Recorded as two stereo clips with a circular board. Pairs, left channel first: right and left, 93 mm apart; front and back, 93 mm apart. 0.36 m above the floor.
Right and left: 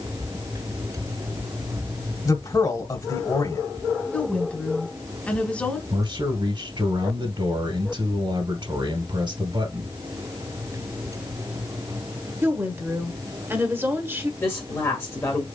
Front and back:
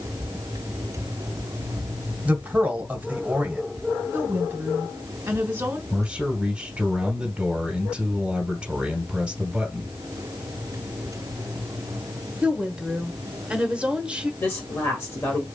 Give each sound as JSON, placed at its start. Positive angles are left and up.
{"t": 2.2, "sound": "a man speaking", "azimuth_deg": -115, "distance_m": 1.7}
{"t": 4.1, "sound": "a woman speaking", "azimuth_deg": -150, "distance_m": 1.5}
{"t": 5.9, "sound": "a man speaking", "azimuth_deg": 105, "distance_m": 2.5}
{"t": 12.4, "sound": "a woman speaking", "azimuth_deg": 115, "distance_m": 1.1}
{"t": 14.4, "sound": "a woman speaking", "azimuth_deg": -45, "distance_m": 1.6}